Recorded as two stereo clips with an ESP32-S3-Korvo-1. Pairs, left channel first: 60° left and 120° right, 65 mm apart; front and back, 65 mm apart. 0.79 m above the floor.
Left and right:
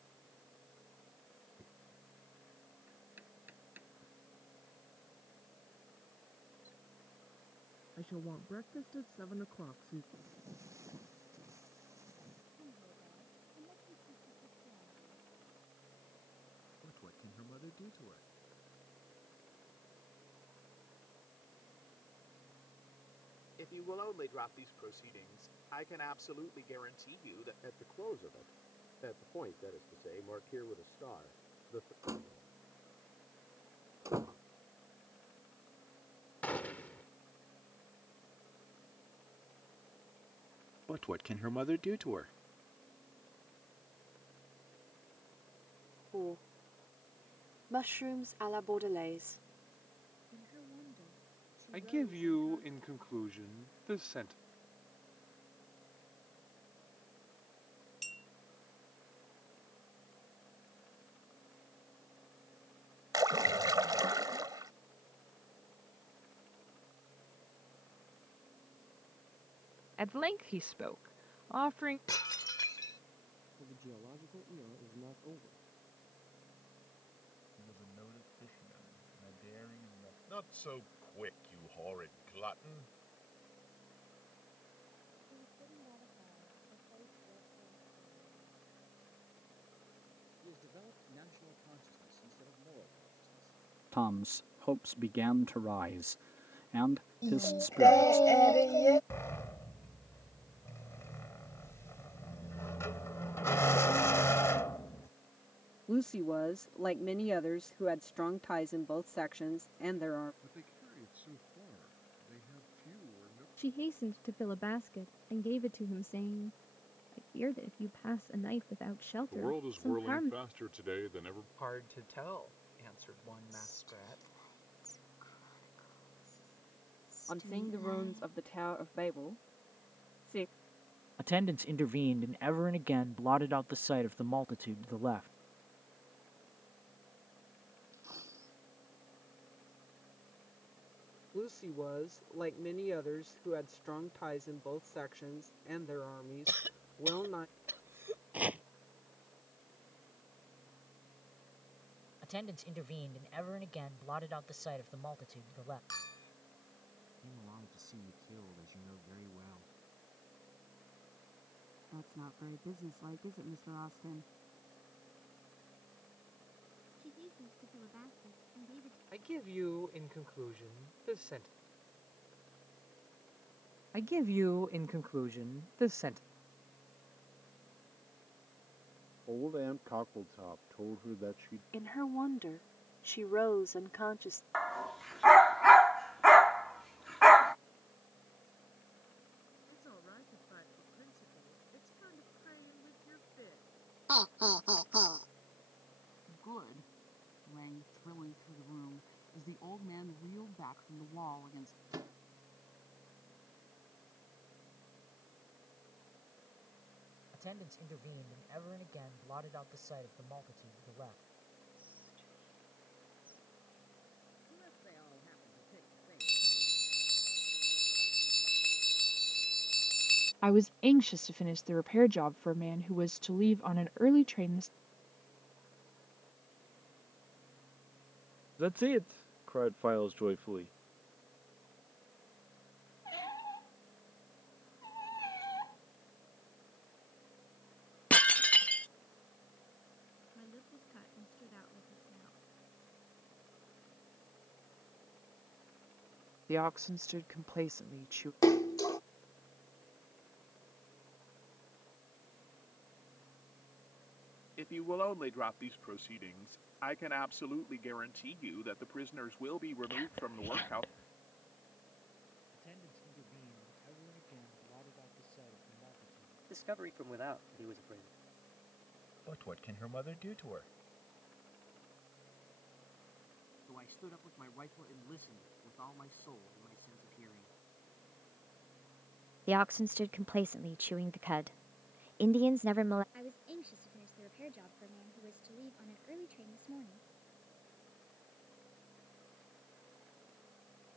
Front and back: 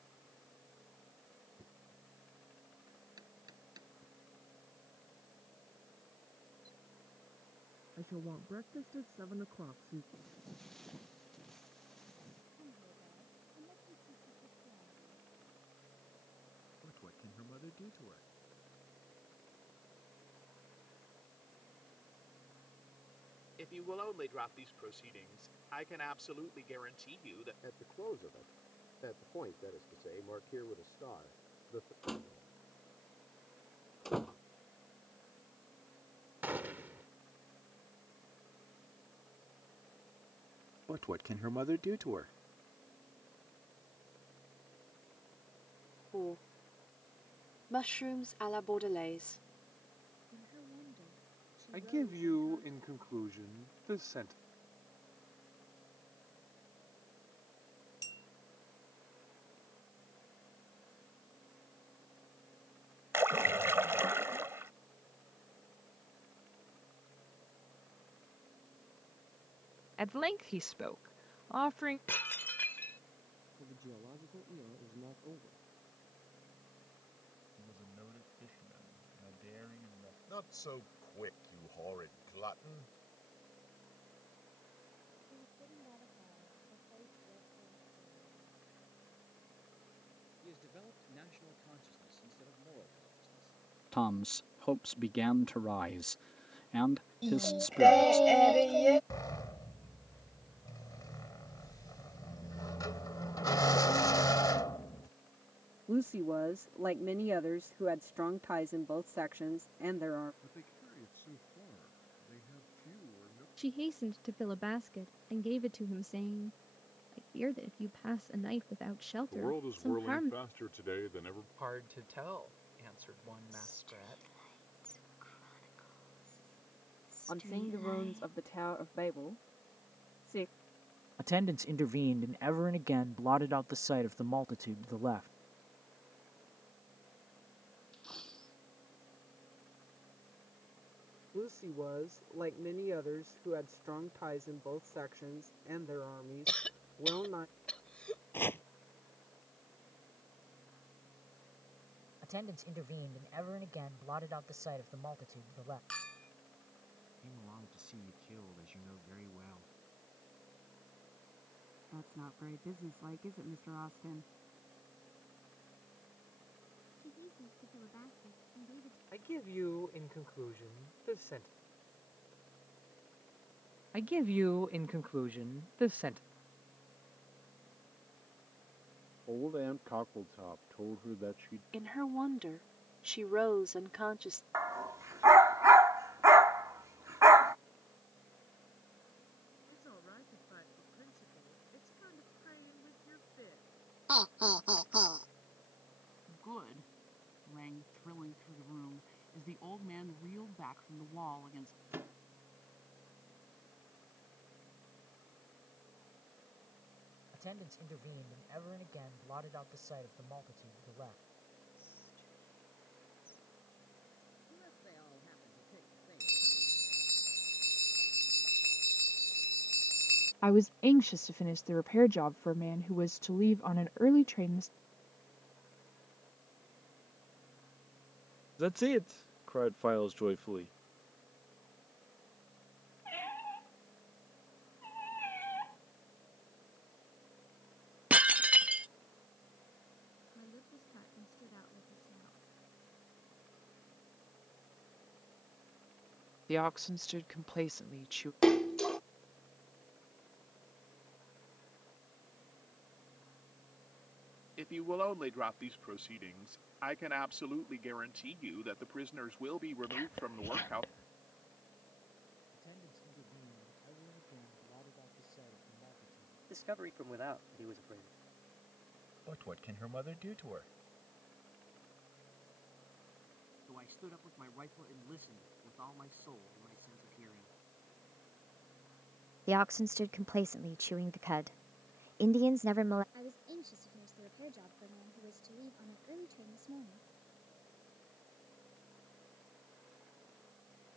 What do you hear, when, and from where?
1.6 s knocking: straight behind
8.0 s a woman speaking: 135° left
10.1 s footsteps: 85° right; by 12.4 s 80° right
12.5 s a woman speaking: 150° right
16.8 s a man speaking: 40° left
23.6 s a woman speaking: 85° left
27.6 s a man speaking: 15° left
32.0 s a door slam: 85° right
36.4 s a gunshot: 125° left
40.9 s a man speaking: 165° left
46.1 s a woman speaking: 70° right
50.3 s a woman speaking: 155° right
51.7 s a man speaking: 170° left
58.0 s a clink: 25° right
63.1 s a splash: 130° right
70.0 s a woman speaking: 110° right
72.1 s dishes clattering: 55° left
73.6 s a man speaking: 160° right
77.6 s a man speaking: 115° left
80.3 s a man speaking: 5° right
85.2 s a woman speaking: 105° right
90.4 s a man speaking: 95° right
93.9 s a man speaking: 80° right
97.2 s singing: 95° left
99.1 s a sliding door: 15° left
105.9 s a woman speaking: 140° left
110.4 s a man speaking: 55° right
113.6 s a woman speaking: 95° left
119.3 s a man speaking: 50° right
121.6 s a woman speaking: 120° left
123.5 s whispering: 80° left
127.3 s a woman speaking: straight ahead
131.2 s a man speaking: 170° right
137.9 s a dropped coin: 80° right
141.3 s a woman speaking: 145° left
146.5 s a cough: 70° right
148.3 s chopping: 55° right
152.2 s a man speaking: 150° left
155.9 s a clink: 75° left
157.2 s a man speaking: 100° right
161.9 s a woman speaking: 120° right
167.0 s a woman speaking: 45° right
169.1 s a man speaking: 50° right
173.9 s a man speaking: 125° right
179.3 s a man speaking: 135° right
181.7 s a woman speaking: 105° left
184.5 s a dog barking: 150° left
189.7 s a woman speaking: 30° left
194.1 s laughter: 145° right
196.3 s a woman speaking: 75° left
201.9 s a microwave: 130° right
207.3 s a man speaking: 150° right
211.8 s whispering: 55° right
214.5 s a woman speaking: 25° left
216.2 s a bell: 145° left
220.4 s a woman speaking: 15° right
228.6 s a man speaking: 95° right
233.1 s a squeak: 55° left
238.1 s dishes clattering: 120° left
240.3 s a woman speaking: 10° right
246.5 s a woman speaking: 90° right
248.4 s a splash: 80° left
254.6 s a woman speaking: 110° left
259.8 s whispering: 25° left
262.5 s a man speaking: 10° right
266.5 s a man speaking: 150° right
269.3 s a man speaking: 120° left
273.7 s a man speaking: 120° left
279.5 s a woman speaking: 165° right
283.1 s a woman speaking: 170° left